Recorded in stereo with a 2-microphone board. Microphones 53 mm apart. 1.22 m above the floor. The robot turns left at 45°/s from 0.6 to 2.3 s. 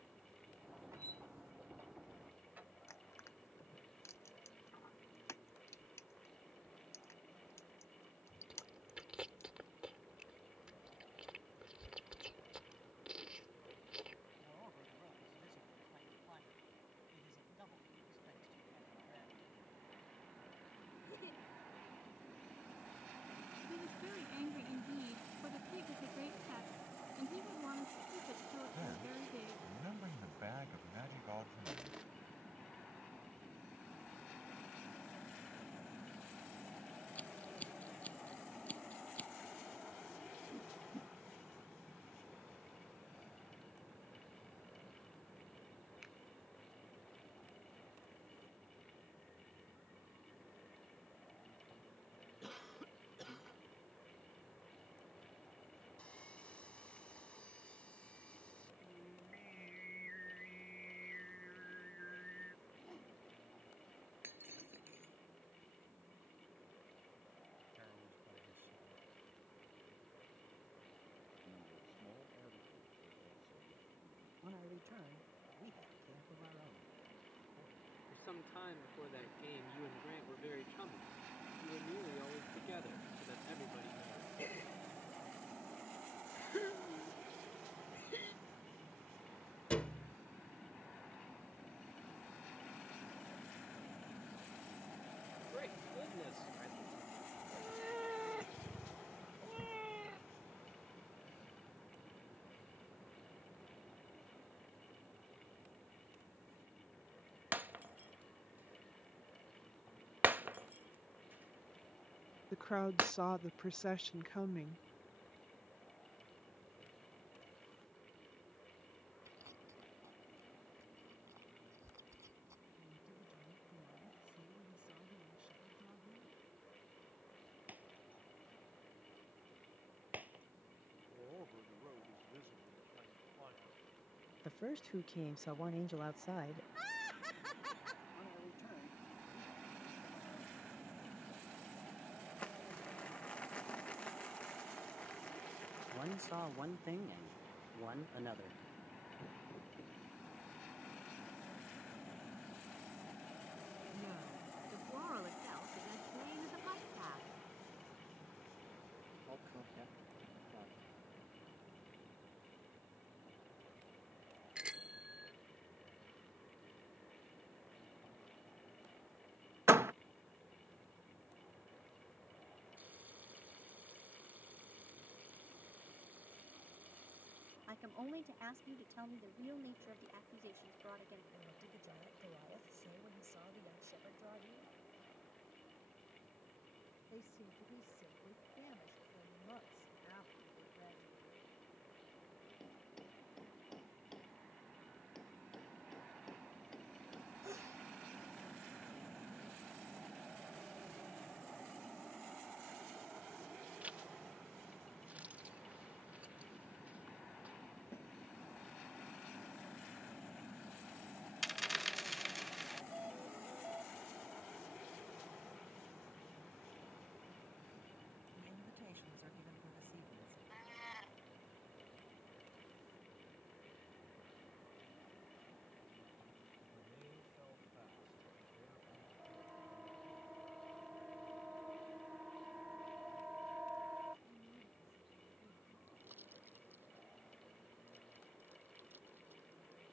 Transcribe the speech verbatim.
He was very angry indeed, for the pig is a great pet, and he had wanted to keep it till it was very big. Remembering the bag of magic alternatives. On our return, we had a camp of our own. For some time before that game, you and Grant were very chummy. You were nearly always together, so that everybody knew it. Great goodness, cried the team. The crowd saw the procession coming. The first who came saw one angel outside. On our return, we had a camp of our own. One saw one thing and one another. No, the quarrel itself is as plain as a pikestaff. I'll trump that. Got it. I come only to ask you to tell me the real nature of the accusations brought against me. And what did the giant Goliath say when he saw the young shepherd draw near? They seemed to be simply famished for months after they graduated. Invitations are given for this evening's. The rain fell fast, and thereupon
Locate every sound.
0.9 s a squeak: 80° right; by 2.8 s 35° right (ahead or behind)
2.9 s crushing: 65° left (ahead or behind)
8.5 s chewing: 15° right (ahead or behind)
14.4 s a man speaking: 15° right (ahead or behind)
21.0 s a giggle: 65° left (ahead or behind)
23.7 s a woman speaking: 35° right (ahead or behind)
28.7 s a man speaking: 85° right
31.6 s crushing: 15° right (ahead or behind)
37.1 s scissors: 30° left (ahead or behind)
40.5 s a whoosh: 15° left (ahead or behind)
46.0 s a finger snap: 10° right (ahead or behind)
52.4 s a cough: 5° right (ahead or behind)
56.0 s sawing: 25° left (ahead or behind)
58.8 s singing: 15° left (ahead or behind)
62.6 s a whoosh: 10° left (ahead or behind)
64.2 s breaking glass: 45° right (ahead or behind)
67.8 s a man speaking: 45° right (ahead or behind)
71.4 s a man speaking: centre (ahead or behind)
74.4 s a man speaking: 65° right (ahead or behind)
78.1 s a man speaking: 35° left (ahead or behind)
84.4 s a gasp: 45° left (ahead or behind)
89.7 s a thud: 25° left (ahead or behind)
95.5 s a man speaking: 10° left (ahead or behind)
97.4 s a cat meowing: 20° right (ahead or behind)
107.5 s breaking glass: 35° right (ahead or behind)
112.5 s a woman speaking: 15° left (ahead or behind)
119.2 s chewing: 75° right (ahead or behind)
122.8 s a woman speaking: 20° right (ahead or behind)
127.7 s breaking glass: 35° right (ahead or behind)
131.1 s a man speaking: 50° right (ahead or behind)
134.4 s a man speaking: 10° left (ahead or behind)
136.7 s laughter: 5° left (ahead or behind)
138.2 s a man speaking: 85° left
142.4 s crumpling: 25° left (ahead or behind)
145.9 s a man speaking: 60° right (ahead or behind)
149.2 s crumpling: 45° left (ahead or behind)
153.9 s a woman speaking: 45° right (ahead or behind)
159.3 s a man speaking: 55° right (ahead or behind)
164.6 s a bicycle bell: 20° right (ahead or behind)
169.7 s a door slam: 55° right (ahead or behind)
172.8 s frying: 35° right (ahead or behind)
177.7 s a woman speaking: 60° right (ahead or behind)
181.3 s a woman speaking: 80° right
187.1 s a woman speaking: 70° left (ahead or behind)
192.6 s a thud: 10° left (ahead or behind)
197.4 s a sneeze: 75° right (ahead or behind)
203.8 s a zipper: 30° right (ahead or behind)
207.9 s a snare drum: 55° left (ahead or behind)
211.4 s a dropped coin: centre (ahead or behind)
212.9 s a doorbell: 35° right (ahead or behind)
218.3 s a woman speaking: 45° right (ahead or behind)
220.5 s a cat meowing: 5° left (ahead or behind)
226.7 s a man speaking: 10° right (ahead or behind)
229.2 s a siren: 15° right (ahead or behind); by 234.2 s 25° right (ahead or behind)
234.3 s a woman speaking: 10° right (ahead or behind)
235.9 s a pop: 45° right (ahead or behind)